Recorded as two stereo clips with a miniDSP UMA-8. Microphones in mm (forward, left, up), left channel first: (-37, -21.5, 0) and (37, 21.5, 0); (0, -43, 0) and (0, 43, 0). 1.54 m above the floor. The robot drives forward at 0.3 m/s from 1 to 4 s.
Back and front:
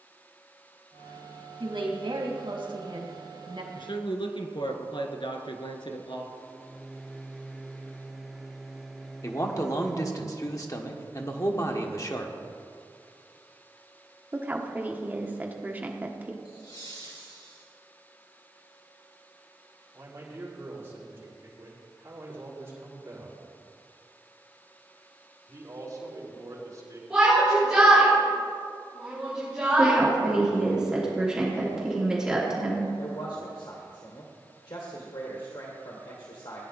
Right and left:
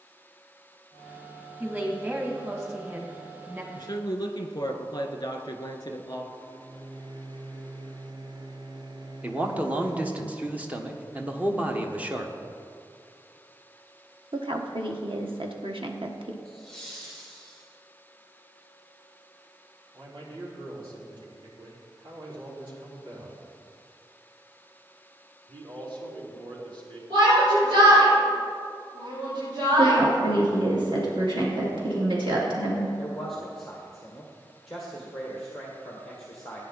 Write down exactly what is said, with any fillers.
He lay very close to him, ne I'm certainly looking for it, replied the doctor, glancing at Paul. They walked a long distance through the stomach and the whole body of the shark. "Look how pretty he is," said Grushenka, take "Why, my dear girl," said King Pigwin, "how has all this come about?" He also ignored the statement. "Why won't you die? Why won't you die?" "Look how pretty he is," said Grushenka, taking Mitya up to him. There was no sign, Semyon, just his greater strength from exercise.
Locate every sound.
1.6 s a woman speaking: 30° left, 2.5 m; by 3.6 s 35° left, 2 m
3.7 s a man speaking: 135° right, 1.4 m
6.3 s a microwave: 120° left, 0.7 m
9.2 s a man speaking: 165° left, 1.3 m
14.3 s a woman speaking: 100° left, 1.3 m
16.4 s laughter: 175° right, 2.0 m
19.9 s a man speaking: 95° left, 5 m
25.5 s a man speaking: 80° left, 4.5 m
27.1 s a shout: 110° left, 5.5 m
29.8 s a woman speaking: 115° left, 3 m
33.0 s a man speaking: 175° right, 1.6 m